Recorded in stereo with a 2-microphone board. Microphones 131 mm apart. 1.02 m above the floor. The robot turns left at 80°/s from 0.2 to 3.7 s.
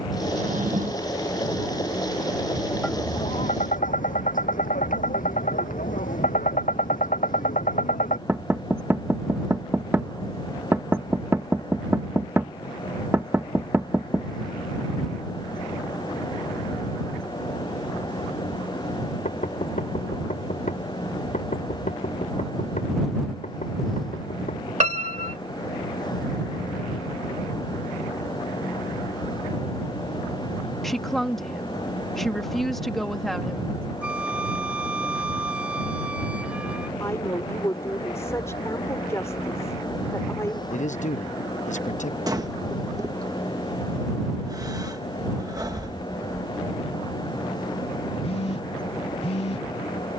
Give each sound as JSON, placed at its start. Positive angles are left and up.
{"t": 0.3, "sound": "a drawer", "azimuth_deg": -60}
{"t": 2.8, "sound": "tapping", "azimuth_deg": 170}
{"t": 8.3, "sound": "knocking", "side_deg": -15}
{"t": 19.2, "sound": "knocking", "side_deg": 80}
{"t": 24.8, "sound": "a piano", "side_deg": -65}
{"t": 30.8, "sound": "a woman speaking", "side_deg": 0}
{"t": 34.0, "sound": "a flute", "side_deg": -10}
{"t": 37.0, "sound": "a woman speaking", "side_deg": 20}
{"t": 40.7, "sound": "a man speaking", "side_deg": 65}
{"t": 42.3, "sound": "breathing", "side_deg": -30}
{"t": 48.2, "sound": "a phone buzzing", "side_deg": 50}